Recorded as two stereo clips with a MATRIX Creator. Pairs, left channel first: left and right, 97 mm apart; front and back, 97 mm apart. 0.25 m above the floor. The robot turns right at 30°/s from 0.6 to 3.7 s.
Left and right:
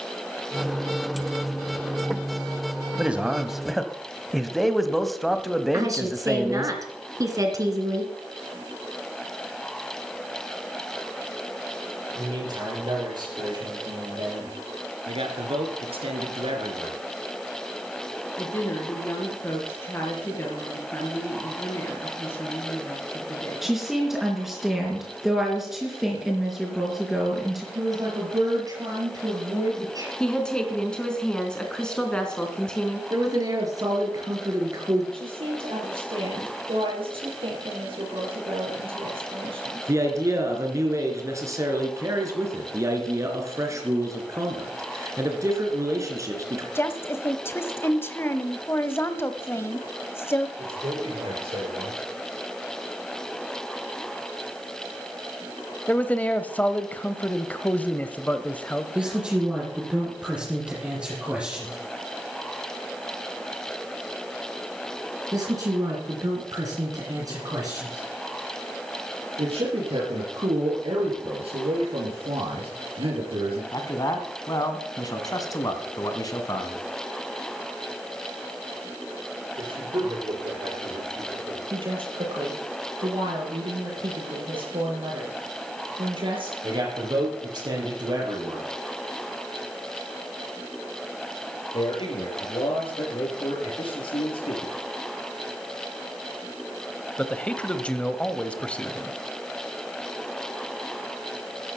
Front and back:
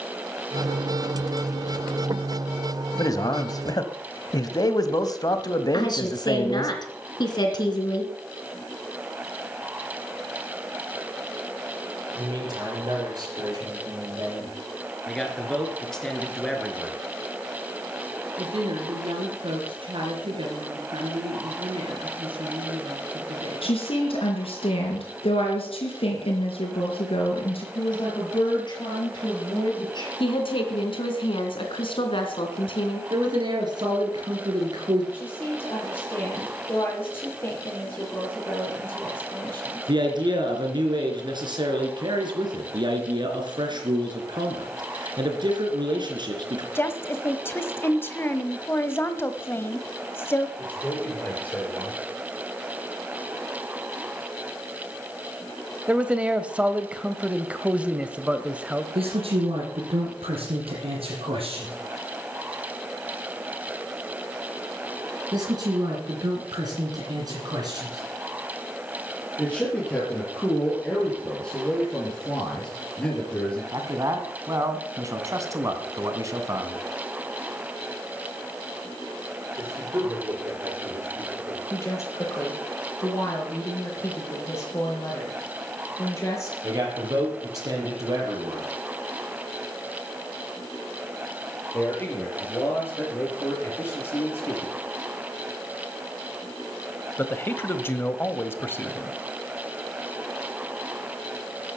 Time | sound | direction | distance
3.0 | a man speaking | 20° right | 1.2 m
5.7 | a woman speaking | 40° right | 2.5 m
12.1 | a man speaking | 130° right | 7 m
15.1 | a man speaking | 85° right | 3 m
18.4 | a woman speaking | 155° left | 5 m
23.6 | a woman speaking | straight ahead | 4 m
27.8 | a woman speaking | 40° right | 6 m
30.2 | a woman speaking | 10° left | 3.5 m
33.1 | a man speaking | 140° right | 4.5 m
35.1 | a woman speaking | 70° right | 7 m
39.9 | a man speaking | 145° right | 3.5 m
46.8 | a woman speaking | 45° left | 1.1 m
50.6 | a man speaking | 75° right | 7.5 m
55.9 | a man speaking | 130° left | 1.1 m
59.0 | a man speaking | 165° right | 3.5 m
65.3 | a man speaking | 135° right | 3 m
69.4 | a man speaking | 75° right | 6 m
73.7 | a man speaking | 130° left | 2 m
79.6 | a man speaking | 125° right | 8 m
81.7 | a woman speaking | 60° right | 7.5 m
86.6 | a man speaking | 130° right | 6 m
91.7 | a man speaking | 65° left | 5 m
97.2 | a man speaking | 30° left | 1.0 m